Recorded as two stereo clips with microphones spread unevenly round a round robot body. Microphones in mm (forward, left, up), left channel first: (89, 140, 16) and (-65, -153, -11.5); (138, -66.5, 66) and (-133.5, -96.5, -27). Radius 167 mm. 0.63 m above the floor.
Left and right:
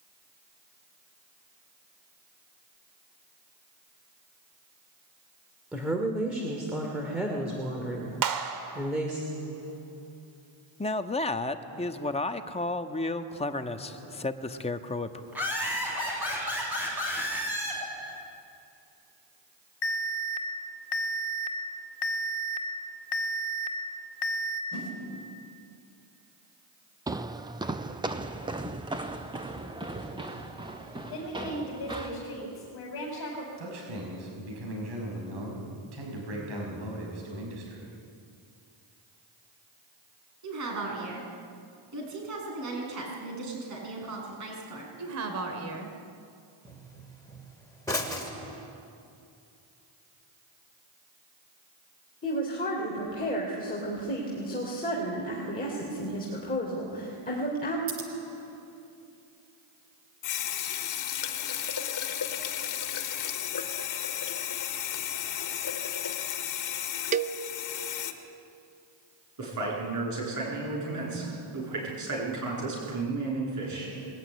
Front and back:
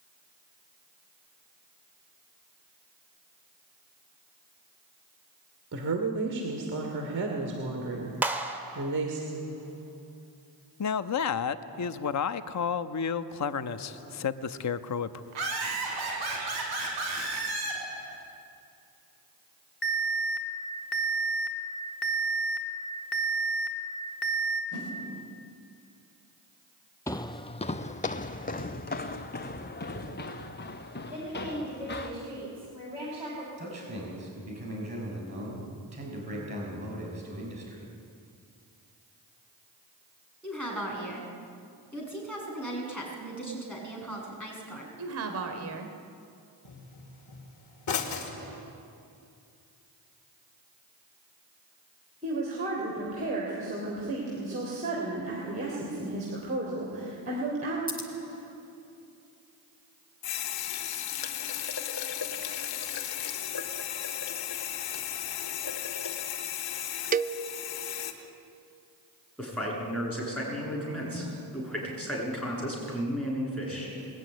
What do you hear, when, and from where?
5.7 s a woman speaking: 155° left, 2.5 m
8.2 s a clap: 95° right, 1.8 m
10.8 s a man speaking: 5° right, 0.8 m
15.3 s laughter: 155° left, 7 m
19.8 s an alarm: 70° left, 1.8 m
24.7 s a whoosh: 160° right, 3.5 m
27.1 s footsteps: 40° right, 0.7 m
31.1 s a woman speaking: 110° left, 5 m
33.6 s a man speaking: 115° right, 5.5 m
40.4 s a woman speaking: 80° right, 7 m
45.0 s a woman speaking: 160° right, 2.5 m
46.6 s a pop: 20° right, 2 m
52.2 s a woman speaking: 130° left, 3 m
57.9 s scissors: 65° right, 3 m
60.2 s a running tap: 25° left, 1.3 m
67.1 s a cowbell: 175° right, 0.6 m
69.4 s a man speaking: 80° right, 8.5 m